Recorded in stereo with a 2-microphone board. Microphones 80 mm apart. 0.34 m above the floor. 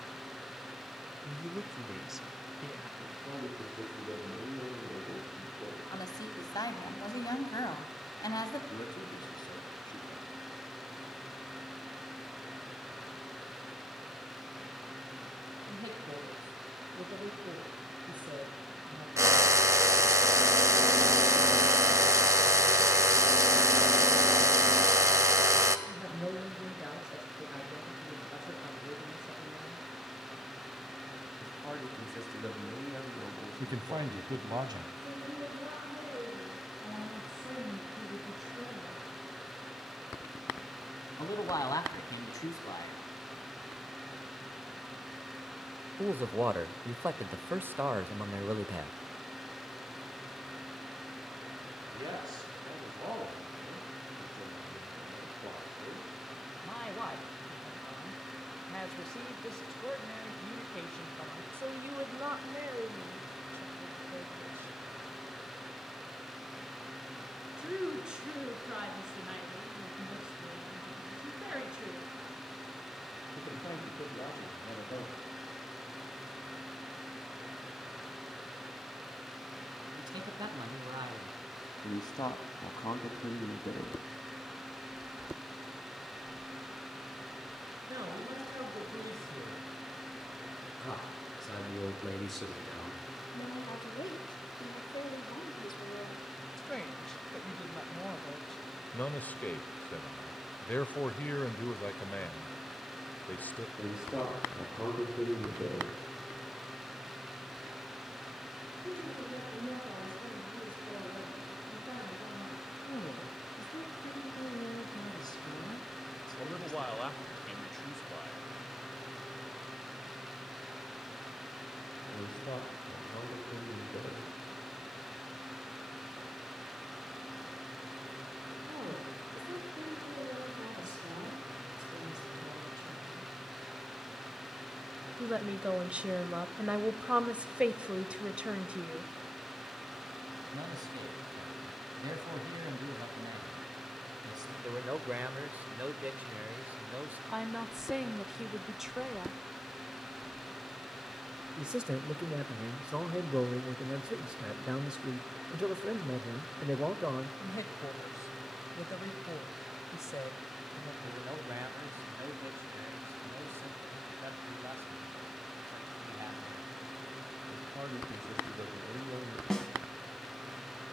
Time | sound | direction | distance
1.2 | a woman speaking | 5° right (ahead or behind) | 0.8 m
3.0 | a man speaking | 20° right (ahead or behind) | 7 m
5.9 | a woman speaking | 55° left (ahead or behind) | 2.5 m
8.7 | a man speaking | 65° left (ahead or behind) | 5 m
15.7 | a woman speaking | 80° right | 7.5 m
19.2 | a drill | 45° right (ahead or behind) | 1.5 m
25.9 | a woman speaking | 10° right (ahead or behind) | 4.5 m
31.4 | a man speaking | centre (ahead or behind) | 2 m
33.6 | a man speaking | 60° right (ahead or behind) | 2.0 m
35.0 | a woman speaking | 50° right (ahead or behind) | 9 m
36.8 | a woman speaking | centre (ahead or behind) | 5 m
41.2 | a man speaking | 50° left (ahead or behind) | 2.5 m
46.0 | a man speaking | 30° right (ahead or behind) | 0.9 m
51.9 | a man speaking | 60° right (ahead or behind) | 6.5 m
56.6 | a man speaking | centre (ahead or behind) | 1.5 m
61.5 | a woman speaking | 30° right (ahead or behind) | 1.3 m
67.6 | a woman speaking | 10° right (ahead or behind) | 4.5 m
73.3 | a man speaking | 45° left (ahead or behind) | 7.5 m
80.0 | a man speaking | 65° right (ahead or behind) | 3 m
81.8 | a man speaking | 60° left (ahead or behind) | 1.8 m
87.9 | a man speaking | 50° right (ahead or behind) | 5.5 m
90.8 | a man speaking | 5° left (ahead or behind) | 5 m
93.3 | a woman speaking | 65° left (ahead or behind) | 6 m
96.6 | a woman speaking | 5° left (ahead or behind) | 1.6 m
98.9 | a man speaking | 20° left (ahead or behind) | 1.1 m
103.8 | a man speaking | 10° right (ahead or behind) | 7.5 m
108.8 | a woman speaking | 25° right (ahead or behind) | 9 m
112.8 | a woman speaking | 60° left (ahead or behind) | 5.5 m
116.4 | a man speaking | 5° left (ahead or behind) | 1.2 m
122.1 | a man speaking | 75° left (ahead or behind) | 6 m
128.7 | a woman speaking | 65° right (ahead or behind) | 9 m
135.2 | a woman speaking | 15° right (ahead or behind) | 1.2 m
140.5 | a man speaking | 60° right (ahead or behind) | 3 m
144.6 | a man speaking | 20° right (ahead or behind) | 0.8 m
147.3 | a woman speaking | 5° right (ahead or behind) | 0.9 m
151.6 | a man speaking | 10° right (ahead or behind) | 1.2 m
157.4 | a woman speaking | 45° left (ahead or behind) | 1.8 m
161.0 | a man speaking | 30° right (ahead or behind) | 1.7 m
167.5 | a man speaking | 40° right (ahead or behind) | 1.6 m
169.5 | a snare drum | 10° left (ahead or behind) | 2 m